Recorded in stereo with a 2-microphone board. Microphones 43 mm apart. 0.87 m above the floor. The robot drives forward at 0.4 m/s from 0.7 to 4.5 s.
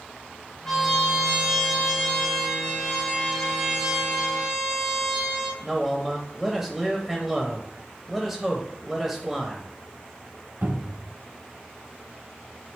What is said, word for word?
No, Alma, let us live and love. Let us hope, let us fly.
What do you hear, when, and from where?
0.7 s a trumpet: 10° left (ahead or behind), 0.8 m; by 5.5 s 5° left (ahead or behind), 1.3 m
5.6 s a man speaking: 5° right (ahead or behind), 0.6 m
10.6 s a cupboard door: 65° right (ahead or behind), 1.2 m